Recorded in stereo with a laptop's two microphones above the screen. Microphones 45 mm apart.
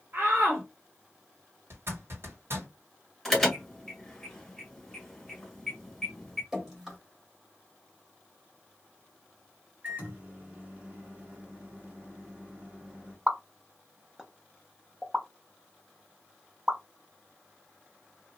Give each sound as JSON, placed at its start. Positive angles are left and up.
{"t": 0.1, "sound": "a shout", "side_deg": -60, "distance_m": 1.8}
{"t": 1.7, "sound": "a zipper", "side_deg": -60, "distance_m": 2.0}
{"t": 3.2, "sound": "an alarm", "side_deg": 5, "distance_m": 1.4}
{"t": 6.5, "sound": "dripping", "side_deg": -15, "distance_m": 1.5}
{"t": 9.8, "sound": "a microwave", "side_deg": -40, "distance_m": 1.3}
{"t": 13.3, "sound": "a pop", "side_deg": -10, "distance_m": 0.7}